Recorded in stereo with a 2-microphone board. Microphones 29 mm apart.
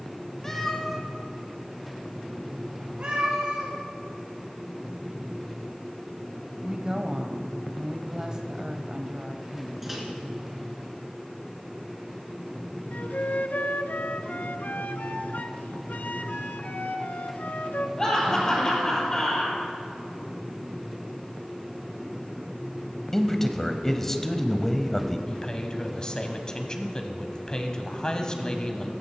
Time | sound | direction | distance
0.4 | a cat meowing | 15° left (ahead or behind) | 1.7 m
6.6 | a woman speaking | 25° right (ahead or behind) | 1.1 m
9.8 | a microwave | 10° right (ahead or behind) | 3 m
12.9 | a flute | 80° left | 0.8 m
18.0 | laughter | 20° left (ahead or behind) | 5.5 m
23.1 | a man speaking | 15° left (ahead or behind) | 1.1 m
25.3 | a man speaking | 30° left (ahead or behind) | 1.4 m